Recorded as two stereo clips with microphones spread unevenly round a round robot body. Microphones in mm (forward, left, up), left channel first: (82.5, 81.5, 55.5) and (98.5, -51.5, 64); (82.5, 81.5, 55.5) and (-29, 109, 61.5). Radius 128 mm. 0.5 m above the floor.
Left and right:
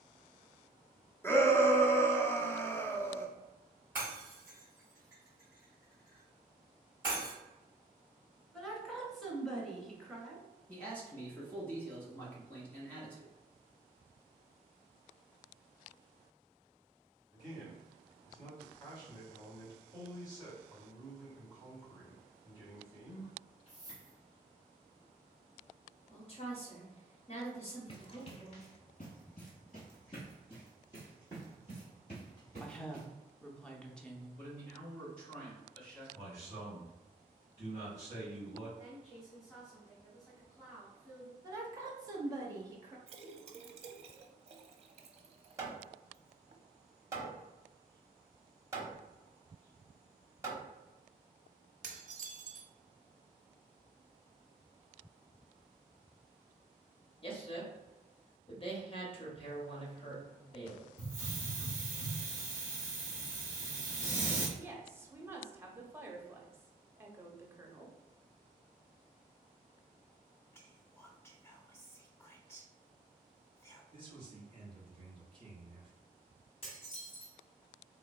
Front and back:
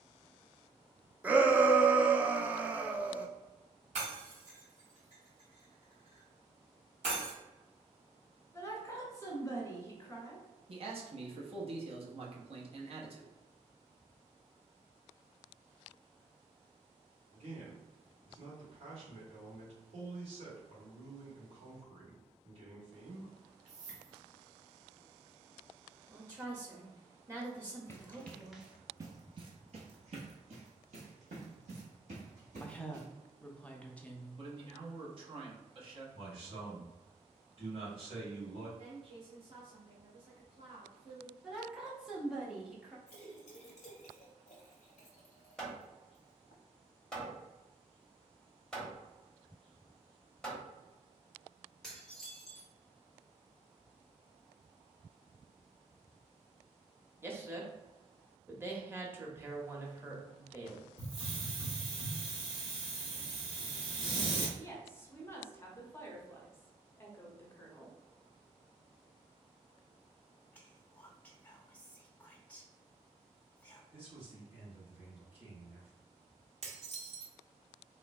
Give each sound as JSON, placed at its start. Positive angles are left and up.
{"t": 1.2, "sound": "a shout", "azimuth_deg": 105, "distance_m": 0.6}
{"t": 4.0, "sound": "breaking glass", "azimuth_deg": -160, "distance_m": 1.8}
{"t": 8.5, "sound": "a woman speaking", "azimuth_deg": 15, "distance_m": 1.3}
{"t": 10.7, "sound": "a man speaking", "azimuth_deg": 170, "distance_m": 1.0}
{"t": 17.3, "sound": "a man speaking", "azimuth_deg": -160, "distance_m": 1.9}
{"t": 23.7, "sound": "a whoosh", "azimuth_deg": 160, "distance_m": 1.0}
{"t": 26.1, "sound": "a woman speaking", "azimuth_deg": 100, "distance_m": 1.1}
{"t": 27.9, "sound": "running footsteps", "azimuth_deg": 50, "distance_m": 0.7}
{"t": 32.6, "sound": "a woman speaking", "azimuth_deg": 35, "distance_m": 0.7}
{"t": 34.4, "sound": "a man speaking", "azimuth_deg": 170, "distance_m": 1.1}
{"t": 36.1, "sound": "a man speaking", "azimuth_deg": -155, "distance_m": 2.0}
{"t": 38.8, "sound": "a woman speaking", "azimuth_deg": -175, "distance_m": 1.0}
{"t": 41.4, "sound": "a woman speaking", "azimuth_deg": -105, "distance_m": 0.8}
{"t": 43.1, "sound": "a splash", "azimuth_deg": -45, "distance_m": 0.6}
{"t": 45.6, "sound": "hammering", "azimuth_deg": -75, "distance_m": 1.0}
{"t": 51.8, "sound": "dishes clattering", "azimuth_deg": -95, "distance_m": 0.6}
{"t": 57.2, "sound": "a man speaking", "azimuth_deg": 100, "distance_m": 1.1}
{"t": 61.0, "sound": "a hiss", "azimuth_deg": -150, "distance_m": 1.0}
{"t": 64.6, "sound": "a woman speaking", "azimuth_deg": -25, "distance_m": 0.8}
{"t": 70.5, "sound": "whispering", "azimuth_deg": 45, "distance_m": 0.7}
{"t": 73.9, "sound": "a man speaking", "azimuth_deg": -130, "distance_m": 1.9}
{"t": 76.6, "sound": "dishes clattering", "azimuth_deg": 145, "distance_m": 1.0}